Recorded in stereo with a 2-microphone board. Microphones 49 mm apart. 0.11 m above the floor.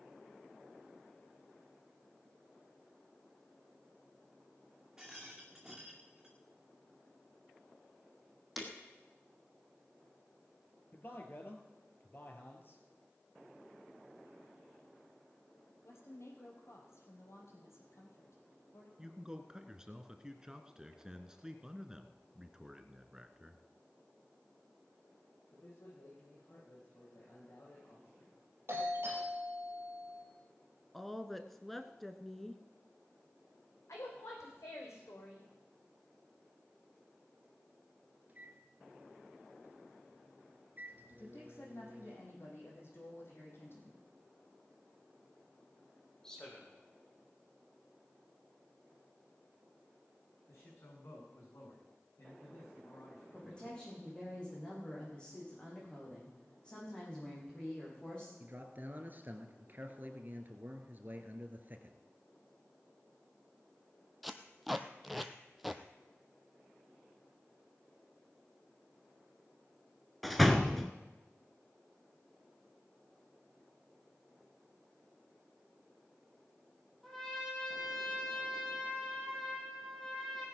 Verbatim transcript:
Goodbye, Gretel. Goodbye, Hans. Weston may grow cross from the wantonness of comfort. Or... You can go cut yourself a few chopsticks and sleep under them, retorted Ned Rector. The wizard makes me heartless towards my undoubted offspring. All that's left of me. I don't want a fairy story. The Dick said nothing to anybody of his duel with Harry Kenton. Seven. The ship's own boat was lowered. They enlisted barrage. For protection, he varies the number of his suits of underclothing, sometimes wearing three or four. He dropped down on his stomach and carefully began to worm his way under the thicket.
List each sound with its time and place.
5.0 s a rattle: 10° right (ahead or behind), 2.5 m
8.6 s breaking glass: centre (ahead or behind), 3 m
10.9 s a man speaking: 45° left (ahead or behind), 3 m
15.8 s a woman speaking: 65° left (ahead or behind), 4 m
19.0 s a man speaking: 15° right (ahead or behind), 1.1 m
25.5 s a man speaking: 60° left (ahead or behind), 8.5 m
28.7 s a doorbell: 50° right (ahead or behind), 4 m
30.9 s a woman speaking: 5° left (ahead or behind), 1.1 m
33.9 s a woman speaking: 80° left, 6 m
38.3 s a microwave: 35° right (ahead or behind), 1.8 m
41.2 s a woman speaking: 55° left (ahead or behind), 5.5 m
46.2 s a man speaking: 15° left (ahead or behind), 4.5 m
50.5 s a man speaking: 70° left (ahead or behind), 8.5 m
53.3 s a woman speaking: 20° left (ahead or behind), 7.5 m
58.4 s a man speaking: 40° right (ahead or behind), 1.8 m
64.2 s tape being pulled: centre (ahead or behind), 1.0 m
70.2 s a door slam: centre (ahead or behind), 1.4 m
77.0 s a trumpet: 5° left (ahead or behind), 5 m